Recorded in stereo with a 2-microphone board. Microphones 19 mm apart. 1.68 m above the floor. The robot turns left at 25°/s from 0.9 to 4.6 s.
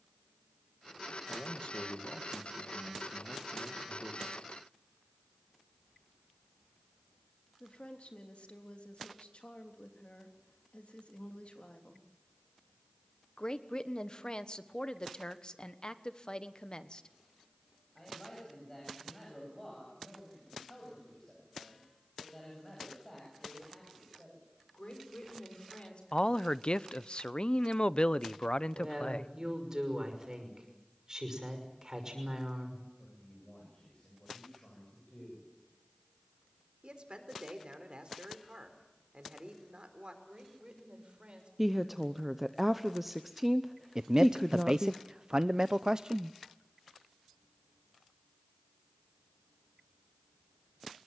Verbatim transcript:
Olha só, ele bate no rosto, no rosto, no rosto. The French minister was as much charmed with her as his English rival. Great Britain and France supported the Turks, and active fighting commenced. I invited them then, as a matter of law, in order to compel them to accept the pledge, but that as a matter of fact, they would have to accept it. Great Britain and France... All her gift of serene immobility brought into well, play. You'll do, I think, she said, catching my arm. What do you want, Jason? What are you trying to do? He had spent the day down at Asbury Park, and had eaten not what Great Britain and France... He had told her that after the sixteenth... Admit the basic, be... fundamental question.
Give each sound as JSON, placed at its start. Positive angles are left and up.
{"t": 1.3, "sound": "a man speaking", "azimuth_deg": 125, "distance_m": 2.5}
{"t": 7.6, "sound": "a woman speaking", "side_deg": 65, "distance_m": 3.5}
{"t": 13.4, "sound": "a woman speaking", "side_deg": 45, "distance_m": 1.3}
{"t": 17.9, "sound": "a man speaking", "side_deg": 10, "distance_m": 8.5}
{"t": 24.7, "sound": "a woman speaking", "side_deg": 50, "distance_m": 7.0}
{"t": 26.1, "sound": "a man speaking", "side_deg": 50, "distance_m": 0.6}
{"t": 28.8, "sound": "a woman speaking", "side_deg": -25, "distance_m": 6.0}
{"t": 33.0, "sound": "a man speaking", "side_deg": 55, "distance_m": 8.5}
{"t": 36.8, "sound": "a man speaking", "side_deg": -50, "distance_m": 4.5}
{"t": 40.2, "sound": "a woman speaking", "side_deg": -50, "distance_m": 6.5}
{"t": 41.6, "sound": "a woman speaking", "side_deg": -5, "distance_m": 0.8}
{"t": 44.0, "sound": "a man speaking", "side_deg": -35, "distance_m": 0.5}